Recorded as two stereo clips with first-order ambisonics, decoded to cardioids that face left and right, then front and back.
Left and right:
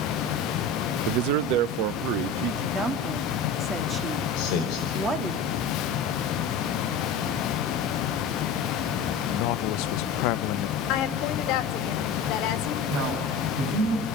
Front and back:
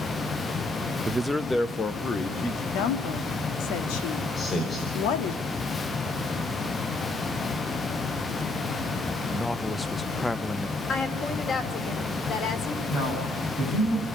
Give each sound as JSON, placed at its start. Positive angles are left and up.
{"t": 1.1, "sound": "a man speaking", "azimuth_deg": -105, "distance_m": 0.5}
{"t": 2.7, "sound": "a woman speaking", "azimuth_deg": -20, "distance_m": 1.7}
{"t": 4.4, "sound": "a man speaking", "azimuth_deg": 65, "distance_m": 5.0}
{"t": 9.3, "sound": "a man speaking", "azimuth_deg": 80, "distance_m": 0.7}
{"t": 10.9, "sound": "a woman speaking", "azimuth_deg": 55, "distance_m": 2.5}
{"t": 12.9, "sound": "a man speaking", "azimuth_deg": -55, "distance_m": 9.0}